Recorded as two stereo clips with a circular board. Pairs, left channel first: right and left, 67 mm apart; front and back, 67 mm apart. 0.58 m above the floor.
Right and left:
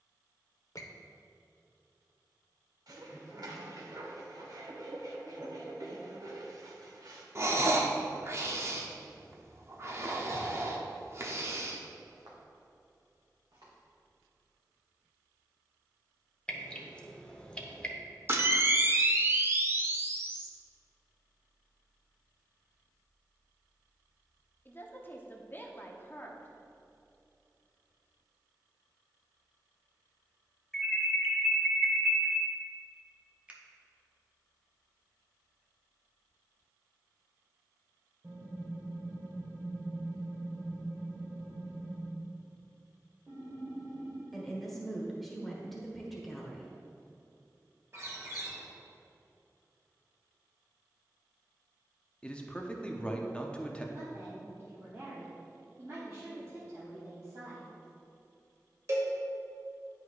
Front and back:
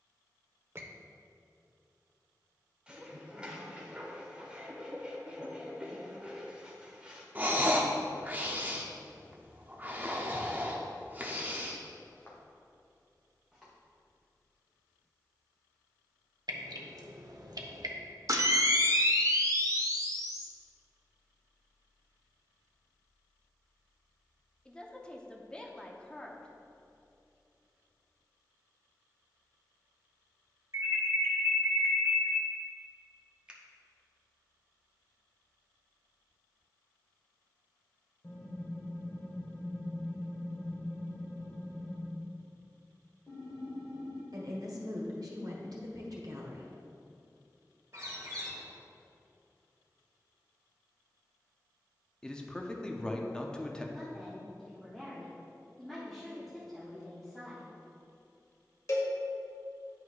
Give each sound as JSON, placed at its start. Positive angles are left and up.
{"t": 0.8, "sound": "a squeak", "azimuth_deg": -125, "distance_m": 0.6}
{"t": 2.9, "sound": "dishes clattering", "azimuth_deg": 105, "distance_m": 1.1}
{"t": 7.3, "sound": "breathing", "azimuth_deg": 125, "distance_m": 0.8}
{"t": 12.2, "sound": "footsteps", "azimuth_deg": 70, "distance_m": 1.8}
{"t": 16.5, "sound": "dripping", "azimuth_deg": -165, "distance_m": 0.7}
{"t": 18.3, "sound": "a camera shutter", "azimuth_deg": 145, "distance_m": 0.7}
{"t": 24.6, "sound": "a woman speaking", "azimuth_deg": -65, "distance_m": 0.7}
{"t": 30.7, "sound": "an alarm", "azimuth_deg": -170, "distance_m": 1.3}
{"t": 33.5, "sound": "a finger snap", "azimuth_deg": 130, "distance_m": 0.8}
{"t": 38.2, "sound": "typing on a keyboard", "azimuth_deg": 40, "distance_m": 1.5}
{"t": 44.3, "sound": "a woman speaking", "azimuth_deg": 180, "distance_m": 1.5}
{"t": 47.9, "sound": "a bird", "azimuth_deg": 140, "distance_m": 1.4}
{"t": 52.2, "sound": "a man speaking", "azimuth_deg": -55, "distance_m": 0.6}
{"t": 54.0, "sound": "a woman speaking", "azimuth_deg": 80, "distance_m": 1.4}
{"t": 58.9, "sound": "a cowbell", "azimuth_deg": 45, "distance_m": 1.3}